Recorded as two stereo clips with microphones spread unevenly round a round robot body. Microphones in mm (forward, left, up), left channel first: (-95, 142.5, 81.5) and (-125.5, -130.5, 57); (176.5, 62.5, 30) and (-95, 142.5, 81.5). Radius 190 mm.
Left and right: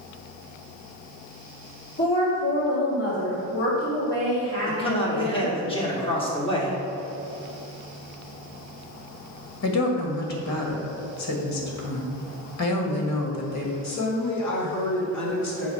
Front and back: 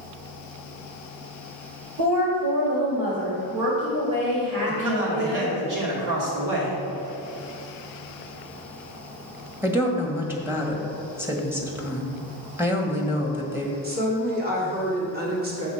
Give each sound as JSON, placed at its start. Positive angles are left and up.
{"t": 2.0, "sound": "a woman speaking", "azimuth_deg": 140, "distance_m": 3.0}
{"t": 4.7, "sound": "a man speaking", "azimuth_deg": 155, "distance_m": 2.5}
{"t": 9.6, "sound": "a woman speaking", "azimuth_deg": 75, "distance_m": 1.7}
{"t": 13.8, "sound": "a woman speaking", "azimuth_deg": 105, "distance_m": 2.5}